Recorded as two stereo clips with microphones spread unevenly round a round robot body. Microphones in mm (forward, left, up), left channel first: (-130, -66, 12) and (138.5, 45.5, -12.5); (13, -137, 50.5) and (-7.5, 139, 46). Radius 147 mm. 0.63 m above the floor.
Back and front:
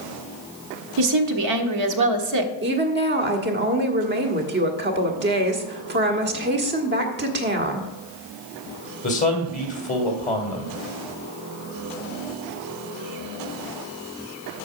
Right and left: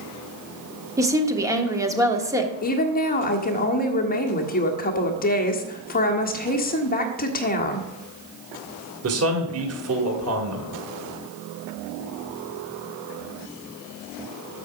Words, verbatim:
You seem to be angry as well as sick. Even now I can only remain with you a couple of days, for I must hasten back to town. The sun beat full upon them.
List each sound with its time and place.
1.0 s a woman speaking: 15° left, 1.3 m
2.6 s a woman speaking: 25° right, 1.5 m
9.0 s a man speaking: 135° left, 2 m